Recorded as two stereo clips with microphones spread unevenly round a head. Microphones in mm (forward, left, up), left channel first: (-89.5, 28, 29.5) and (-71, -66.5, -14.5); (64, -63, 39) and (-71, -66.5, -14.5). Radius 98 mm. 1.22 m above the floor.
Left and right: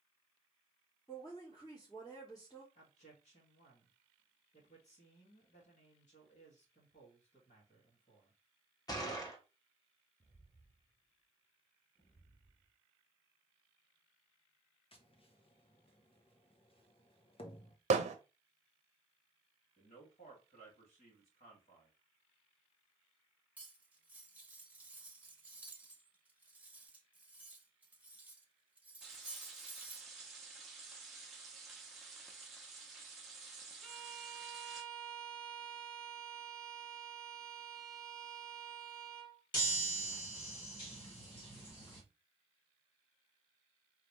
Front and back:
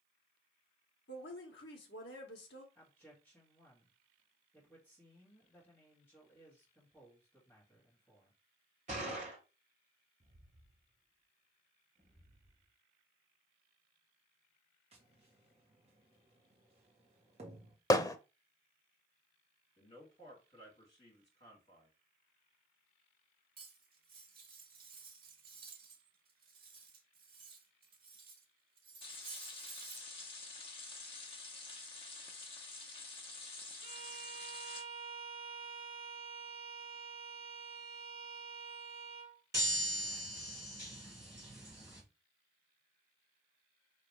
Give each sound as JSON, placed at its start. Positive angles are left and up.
{"t": 1.1, "sound": "a woman speaking", "azimuth_deg": 25, "distance_m": 1.3}
{"t": 2.8, "sound": "a man speaking", "azimuth_deg": 85, "distance_m": 2.0}
{"t": 8.9, "sound": "a gunshot", "azimuth_deg": 120, "distance_m": 1.2}
{"t": 10.2, "sound": "footsteps", "azimuth_deg": 140, "distance_m": 2.0}
{"t": 14.9, "sound": "tapping", "azimuth_deg": 130, "distance_m": 1.1}
{"t": 17.9, "sound": "hammering", "azimuth_deg": -60, "distance_m": 0.6}
{"t": 19.8, "sound": "a man speaking", "azimuth_deg": 65, "distance_m": 2.5}
{"t": 23.6, "sound": "cutlery clinking", "azimuth_deg": -160, "distance_m": 1.2}
{"t": 29.0, "sound": "frying", "azimuth_deg": 30, "distance_m": 0.8}
{"t": 33.8, "sound": "a violin", "azimuth_deg": -175, "distance_m": 1.2}
{"t": 39.5, "sound": "a chime", "azimuth_deg": 95, "distance_m": 2.5}